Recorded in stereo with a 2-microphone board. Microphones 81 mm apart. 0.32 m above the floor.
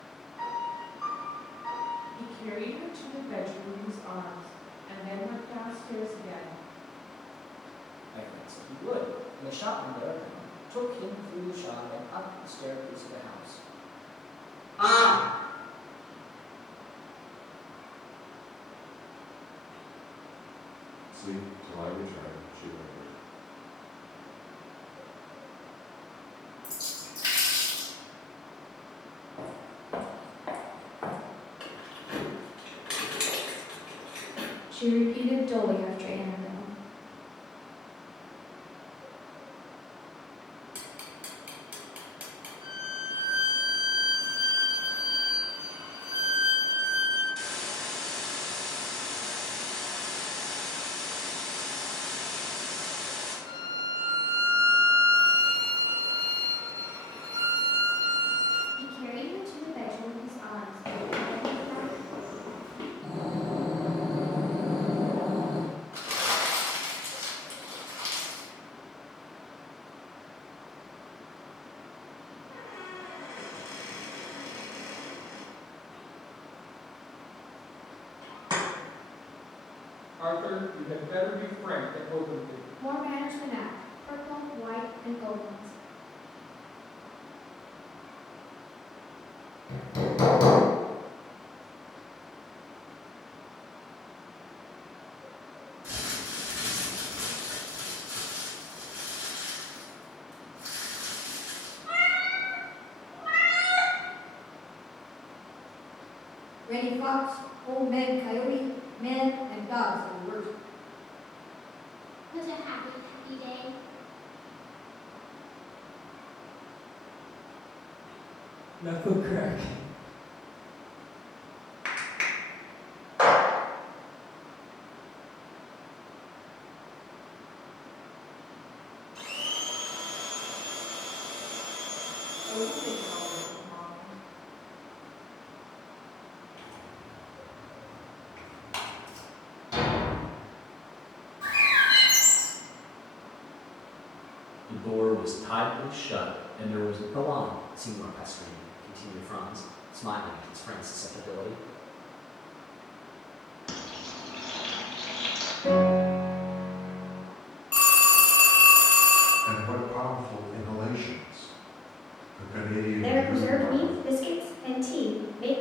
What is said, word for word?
He carried her to the bedroom in his arms, and then went downstairs again. My friend said he would, and the shopman thereupon took him through the shop and up the staircase of the house. Ah! Sleep till I return, she whispered. She repeated dully after Annabelle. Arthur, you had better be frank and open with me. More manners than that. Purple, white, and gold ones. Granny Fox, old man Coyote, men and dogs are the worst. It was a happy, happy day. Knuckle crack. The door was tightly shut, and there was a... Go on, Signor Pastrini, continued Franz, smiling at his friend's susceptibility. And what powerful inhalations. The Canadian... There are preserved meat, biscuits, and tea made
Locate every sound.
0.4 s a piano: centre (ahead or behind), 1.0 m
2.1 s a woman speaking: centre (ahead or behind), 1.6 m
8.1 s a man speaking: 45° right (ahead or behind), 1.4 m
14.8 s a scream: 5° left (ahead or behind), 0.9 m
21.1 s a man speaking: 30° right (ahead or behind), 1.6 m
26.6 s a splash: 75° right (ahead or behind), 1.4 m
29.4 s footsteps: 55° right (ahead or behind), 0.7 m; by 31.1 s 20° left (ahead or behind), 0.9 m
31.6 s keys jangling: 10° right (ahead or behind), 1.0 m
34.7 s a woman speaking: 5° right (ahead or behind), 0.9 m
40.8 s ticking: 20° right (ahead or behind), 0.6 m
42.6 s a violin: 75° right (ahead or behind), 1.1 m
47.4 s a hiss: 5° left (ahead or behind), 0.6 m
53.5 s a violin: 60° right (ahead or behind), 0.8 m
58.8 s a woman speaking: 10° right (ahead or behind), 1.0 m
60.9 s footsteps: 35° left (ahead or behind), 1.2 m; by 62.9 s 70° right (ahead or behind), 1.5 m
63.0 s breathing: 75° right (ahead or behind), 0.9 m
65.9 s crumpling: 40° right (ahead or behind), 1.1 m
72.5 s a squeak: 35° left (ahead or behind), 0.6 m
78.5 s chopping: 65° right (ahead or behind), 1.6 m
80.2 s a woman speaking: 20° right (ahead or behind), 1.0 m
82.8 s a woman speaking: 30° right (ahead or behind), 1.1 m
89.7 s hammering: 70° left (ahead or behind), 0.6 m
95.8 s crumpling: 40° right (ahead or behind), 1.7 m
101.9 s a cat meowing: 15° right (ahead or behind), 1.0 m
106.7 s a woman speaking: 25° right (ahead or behind), 1.1 m
112.3 s a woman speaking: 50° right (ahead or behind), 1.9 m
118.8 s a crack: 15° right (ahead or behind), 0.8 m
123.2 s a gunshot: 15° right (ahead or behind), 1.2 m
129.2 s a blender: 10° left (ahead or behind), 0.5 m
132.4 s a woman speaking: 60° right (ahead or behind), 1.6 m
136.6 s tearing paper: 30° left (ahead or behind), 0.9 m
139.7 s a thud: 70° right (ahead or behind), 1.2 m
141.4 s a bird: 45° right (ahead or behind), 1.3 m
144.7 s a man speaking: centre (ahead or behind), 1.1 m
147.1 s a man speaking: 20° left (ahead or behind), 1.3 m
153.7 s frying: 10° left (ahead or behind), 0.7 m
155.6 s a piano: 40° right (ahead or behind), 1.4 m
157.7 s a phone ringing: 20° left (ahead or behind), 0.7 m
159.4 s a man speaking: 20° right (ahead or behind), 1.8 m
163.0 s a woman speaking: centre (ahead or behind), 1.5 m